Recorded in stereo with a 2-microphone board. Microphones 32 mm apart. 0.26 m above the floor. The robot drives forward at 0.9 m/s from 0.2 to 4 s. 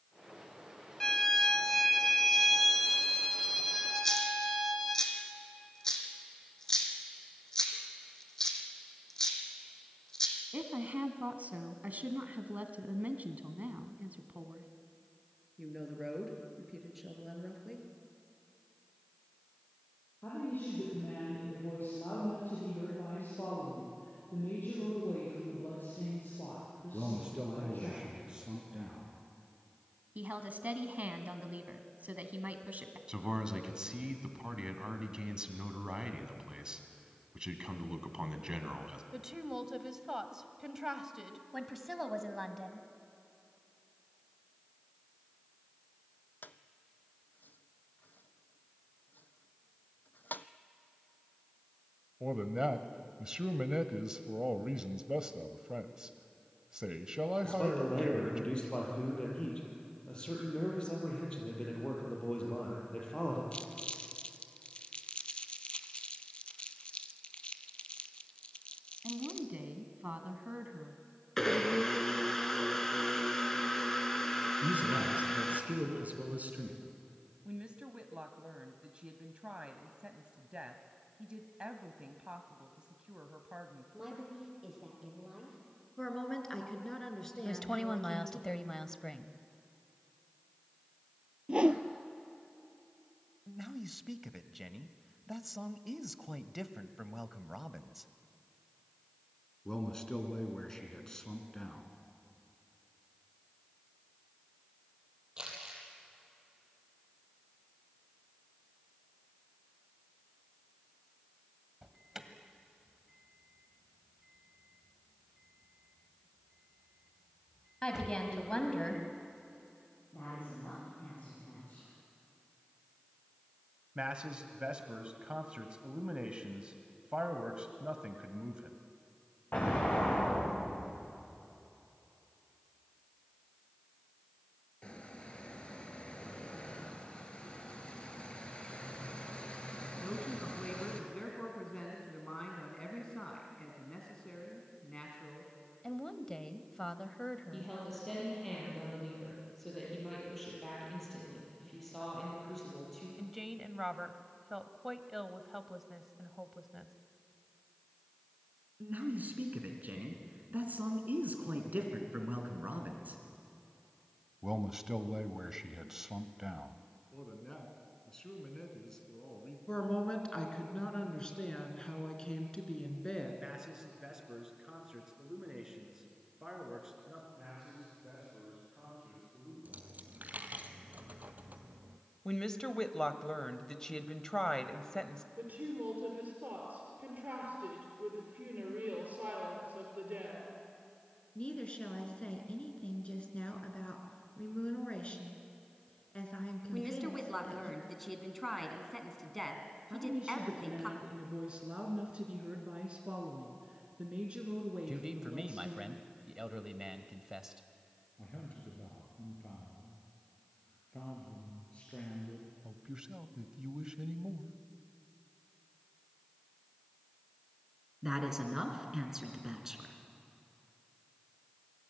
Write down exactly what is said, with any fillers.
If I had thought so, I should not have left it unmentioned till now, answered Polwarth. You know the road? Repeated Chauvelin roughly. Having issued the command in a voice loud enough to be heard by his following, the Major rode away from the blood-stained spot. Rome was still low as she had slumped down. He held a steady hand on the lever, so that he might push it back. So far as I could see, the party had already gained some notoriety in the place, which had come to look upon the general as... The tumult of his thoughts contrasted. When Priscilla was in London... More than that, Monsieur Manette is, for all reasons, best out of France. Say, shall I hire... Despite the layer introduced by food and heat, a certain nervous apprehension had been at work in the boy's mind that followed him. And one day, Father heard her. These last had skill as well as strength. When Mister Whitlock learned that she had been tried and sentenced to death, he did everything possible to secure her pardon. My belief is that in life... For a moment, I could not understand... It was twenty-one miles to thirty Mile Spring. Now you speak of it, Jenny, that song is quite different from Welcome Robin's. Wilma still lay where she had slumped down. I began to wonder. That is enough, answered Master. Masses, vespers, concerts, illuminations, fireworks, nothing could move him. Notion of labor is therefore presented to the mind on every side as necessary, natural. And one day, Father heard her. He held a steady hand on the lever, so that he might push it back instantly if he saw in the crucible two... And Jane and Robert felt quite ill with helplessness and hopelessness. Now you speak of it, Jane, that song is quite different from Welcome Robin's. Wilma still lay where she had slumped down. More than that, Monsieur Manette is, for all reasons... For a moment, I could not understand how I came to be in bed. Masses, vespers, concerts, illuminations, fireworks, nothing. Masses, vespers, concerts, illuminations. When Mister Whitlock learned that she had been tried and sentenced... The tumult of his thoughts contrasted with the funereal silence of the dead. Neither shall I say anything just now about remuneration, as I am convinced... When Mister Whitlock learned that she had been tried and sentenced to death, he did everything possible. In a voice loud enough to be heard by his following, the Major rode away... Too deep for me, my friend, the elderly man confessed. I hunted about and found them. Found them stranded. Help yourself if you wish any more. That is enough, answered the bachelor.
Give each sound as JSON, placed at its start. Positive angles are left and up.
{"t": 1.0, "sound": "a violin", "side_deg": 25, "distance_m": 0.8}
{"t": 4.0, "sound": "a dropped coin", "side_deg": 15, "distance_m": 3.0}
{"t": 10.5, "sound": "a woman speaking", "side_deg": -55, "distance_m": 1.9}
{"t": 15.6, "sound": "a woman speaking", "side_deg": -5, "distance_m": 4.5}
{"t": 20.2, "sound": "a woman speaking", "side_deg": 75, "distance_m": 7.5}
{"t": 26.9, "sound": "a man speaking", "side_deg": -15, "distance_m": 4.0}
{"t": 30.1, "sound": "a woman speaking", "side_deg": -55, "distance_m": 2.0}
{"t": 33.1, "sound": "a man speaking", "side_deg": -25, "distance_m": 2.5}
{"t": 39.1, "sound": "a woman speaking", "side_deg": -15, "distance_m": 1.6}
{"t": 41.5, "sound": "a woman speaking", "side_deg": 0, "distance_m": 1.9}
{"t": 46.4, "sound": "a squeak", "side_deg": 75, "distance_m": 0.7}
{"t": 52.2, "sound": "a man speaking", "side_deg": -25, "distance_m": 1.0}
{"t": 57.4, "sound": "a man speaking", "side_deg": 30, "distance_m": 6.5}
{"t": 63.5, "sound": "crumpling", "side_deg": 35, "distance_m": 1.1}
{"t": 69.0, "sound": "a woman speaking", "side_deg": -50, "distance_m": 2.0}
{"t": 71.4, "sound": "a blender", "side_deg": 15, "distance_m": 2.0}
{"t": 74.6, "sound": "a man speaking", "side_deg": -55, "distance_m": 3.5}
{"t": 77.5, "sound": "a woman speaking", "side_deg": -35, "distance_m": 1.3}
{"t": 83.9, "sound": "a woman speaking", "side_deg": 0, "distance_m": 5.5}
{"t": 86.0, "sound": "a woman speaking", "side_deg": 15, "distance_m": 3.0}
{"t": 87.5, "sound": "a woman speaking", "side_deg": 15, "distance_m": 1.0}
{"t": 91.5, "sound": "a whoosh", "side_deg": -35, "distance_m": 1.3}
{"t": 93.5, "sound": "a man speaking", "side_deg": -5, "distance_m": 1.0}
{"t": 99.7, "sound": "a man speaking", "side_deg": 20, "distance_m": 3.0}
{"t": 105.4, "sound": "crumpling", "side_deg": -25, "distance_m": 6.0}
{"t": 111.8, "sound": "an alarm", "side_deg": -15, "distance_m": 1.8}
{"t": 117.8, "sound": "a woman speaking", "side_deg": 30, "distance_m": 2.0}
{"t": 120.1, "sound": "a woman speaking", "side_deg": 75, "distance_m": 8.0}
{"t": 124.0, "sound": "a man speaking", "side_deg": -35, "distance_m": 1.5}
{"t": 129.5, "sound": "an explosion", "side_deg": 60, "distance_m": 9.0}
{"t": 134.8, "sound": "a squeak", "side_deg": 35, "distance_m": 2.5}
{"t": 140.0, "sound": "a man speaking", "side_deg": 25, "distance_m": 3.0}
{"t": 145.8, "sound": "a woman speaking", "side_deg": 20, "distance_m": 1.1}
{"t": 147.5, "sound": "a woman speaking", "side_deg": 5, "distance_m": 7.5}
{"t": 153.2, "sound": "a woman speaking", "side_deg": -5, "distance_m": 1.2}
{"t": 158.8, "sound": "a man speaking", "side_deg": -60, "distance_m": 3.5}
{"t": 164.4, "sound": "a man speaking", "side_deg": -15, "distance_m": 1.1}
{"t": 167.1, "sound": "a man speaking", "side_deg": 15, "distance_m": 3.5}
{"t": 169.7, "sound": "a woman speaking", "side_deg": 25, "distance_m": 3.5}
{"t": 173.4, "sound": "a man speaking", "side_deg": -15, "distance_m": 4.5}
{"t": 177.3, "sound": "a man speaking", "side_deg": 0, "distance_m": 10.0}
{"t": 179.7, "sound": "a dropped coin", "side_deg": -55, "distance_m": 1.7}
{"t": 182.2, "sound": "a woman speaking", "side_deg": 20, "distance_m": 1.2}
{"t": 185.4, "sound": "a woman speaking", "side_deg": -60, "distance_m": 5.0}
{"t": 191.3, "sound": "a woman speaking", "side_deg": 35, "distance_m": 3.5}
{"t": 196.7, "sound": "a woman speaking", "side_deg": 5, "distance_m": 3.0}
{"t": 199.9, "sound": "a woman speaking", "side_deg": -35, "distance_m": 3.0}
{"t": 204.9, "sound": "a man speaking", "side_deg": -15, "distance_m": 1.1}
{"t": 208.2, "sound": "a man speaking", "side_deg": 40, "distance_m": 3.5}
{"t": 212.6, "sound": "a man speaking", "side_deg": -25, "distance_m": 1.2}
{"t": 218.0, "sound": "a woman speaking", "side_deg": -15, "distance_m": 3.5}